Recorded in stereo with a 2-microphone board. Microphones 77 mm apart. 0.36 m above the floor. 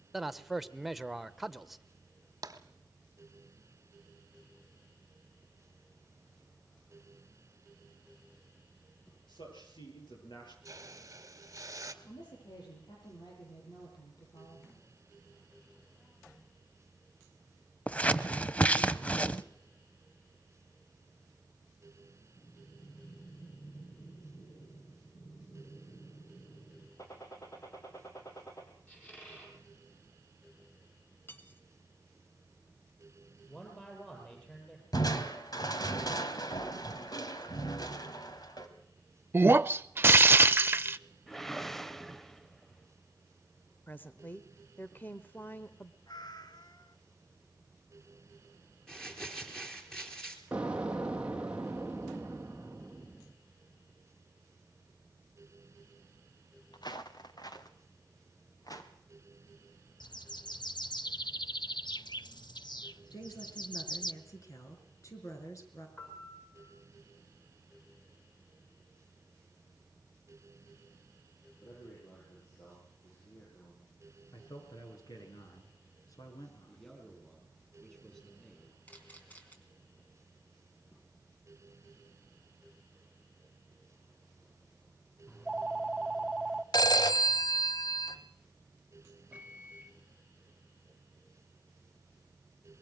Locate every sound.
0.1 s a man speaking: 5° right (ahead or behind), 0.9 m
2.4 s tapping: 50° right (ahead or behind), 1.5 m
9.3 s a man speaking: 80° left, 9 m
10.7 s a hiss: 45° right (ahead or behind), 1.8 m
12.0 s a woman speaking: 70° left (ahead or behind), 9 m
17.9 s scissors: 15° left (ahead or behind), 0.8 m
22.4 s breathing: 30° left (ahead or behind), 4.5 m
27.0 s a gunshot: 50° left (ahead or behind), 4 m
28.9 s a squeak: 20° left (ahead or behind), 8 m
31.3 s cutlery clinking: 30° left (ahead or behind), 1.8 m
33.5 s a man speaking: 10° left (ahead or behind), 7 m
34.9 s crushing: 60° left (ahead or behind), 2.5 m
39.3 s breaking glass: 30° right (ahead or behind), 0.6 m
41.3 s a whoosh: centre (ahead or behind), 0.6 m
43.9 s a woman speaking: 25° left (ahead or behind), 0.9 m
46.1 s a cat meowing: 70° left (ahead or behind), 1.4 m
48.9 s crumpling: 5° left (ahead or behind), 3.5 m
50.5 s an explosion: 15° right (ahead or behind), 2 m
56.7 s footsteps: 70° left (ahead or behind), 1.6 m; by 58.9 s 50° left (ahead or behind), 3.5 m
60.0 s a bird: 75° left (ahead or behind), 0.6 m
63.1 s a woman speaking: 45° left (ahead or behind), 6 m
66.0 s a piano: 10° left (ahead or behind), 5 m
71.6 s a man speaking: 50° left (ahead or behind), 9 m
74.3 s a man speaking: 50° left (ahead or behind), 6 m
76.7 s a man speaking: 5° left (ahead or behind), 9 m
78.9 s a camera shutter: 25° left (ahead or behind), 4 m
85.3 s a phone ringing: 10° right (ahead or behind), 0.7 m
86.7 s a phone ringing: 65° left (ahead or behind), 1.2 m
89.3 s a microwave: 20° right (ahead or behind), 1.4 m